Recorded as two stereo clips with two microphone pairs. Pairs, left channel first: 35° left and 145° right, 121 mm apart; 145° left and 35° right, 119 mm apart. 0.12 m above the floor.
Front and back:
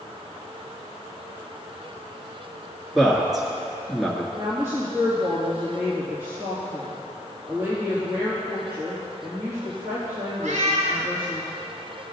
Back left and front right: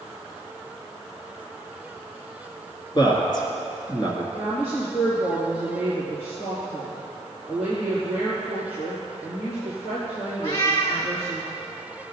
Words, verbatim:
But no. Now, Missus Birdwell was a native of Stockholm, a lady of rare culture, and used the French language in conversing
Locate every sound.
3.0 s a man speaking: 125° left, 1.5 m
4.3 s a woman speaking: 145° left, 3.5 m
10.4 s a cat meowing: 170° right, 3 m